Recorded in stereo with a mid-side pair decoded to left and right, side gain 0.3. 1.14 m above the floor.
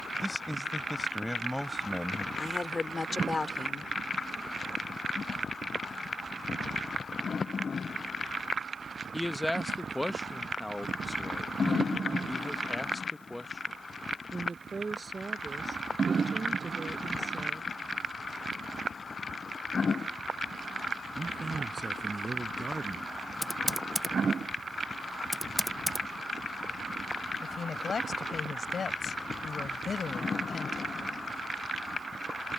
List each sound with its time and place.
0.2 s a man speaking: 5° left
2.4 s a woman speaking: 40° left
9.1 s a man speaking: 15° left
14.3 s a woman speaking: 40° right
21.1 s a man speaking: 35° right
23.4 s typing on a keyboard: 5° left
27.4 s a woman speaking: 60° left